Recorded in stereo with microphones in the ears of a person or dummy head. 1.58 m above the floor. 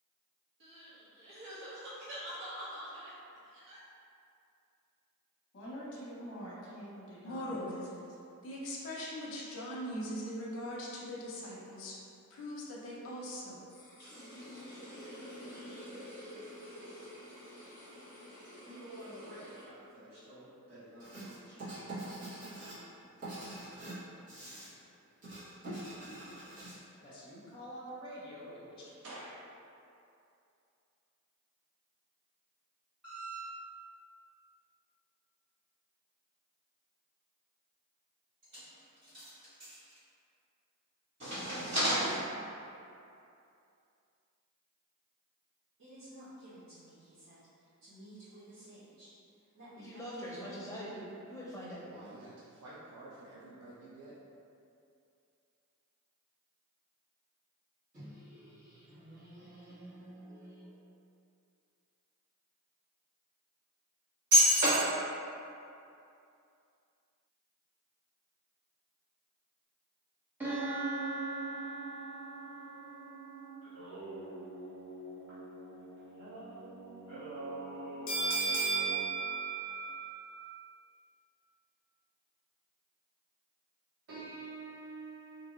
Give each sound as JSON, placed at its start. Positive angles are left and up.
{"t": 0.6, "sound": "crying", "side_deg": -65, "distance_m": 0.8}
{"t": 5.5, "sound": "a woman speaking", "side_deg": 65, "distance_m": 0.9}
{"t": 7.2, "sound": "a woman speaking", "side_deg": 70, "distance_m": 0.6}
{"t": 13.7, "sound": "a running tap", "side_deg": 25, "distance_m": 1.0}
{"t": 18.6, "sound": "a man speaking", "side_deg": -70, "distance_m": 1.8}
{"t": 21.0, "sound": "writing", "side_deg": -45, "distance_m": 1.3}
{"t": 26.9, "sound": "a man speaking", "side_deg": 30, "distance_m": 0.6}
{"t": 29.0, "sound": "a gunshot", "side_deg": -85, "distance_m": 0.5}
{"t": 33.0, "sound": "a squeak", "side_deg": 0, "distance_m": 1.4}
{"t": 38.4, "sound": "a dropped coin", "side_deg": -50, "distance_m": 1.8}
{"t": 41.2, "sound": "a crack", "side_deg": -40, "distance_m": 1.6}
{"t": 45.8, "sound": "a woman speaking", "side_deg": -65, "distance_m": 1.0}
{"t": 49.8, "sound": "a man speaking", "side_deg": 15, "distance_m": 0.5}
{"t": 51.9, "sound": "a man speaking", "side_deg": -85, "distance_m": 0.6}
{"t": 57.9, "sound": "a microwave", "side_deg": -50, "distance_m": 2.0}
{"t": 64.3, "sound": "breaking glass", "side_deg": -55, "distance_m": 1.4}
{"t": 70.4, "sound": "a piano", "side_deg": -5, "distance_m": 0.8}
{"t": 73.6, "sound": "singing", "side_deg": -70, "distance_m": 0.9}
{"t": 78.1, "sound": "a bell", "side_deg": 40, "distance_m": 0.5}
{"t": 84.1, "sound": "a piano", "side_deg": -70, "distance_m": 1.0}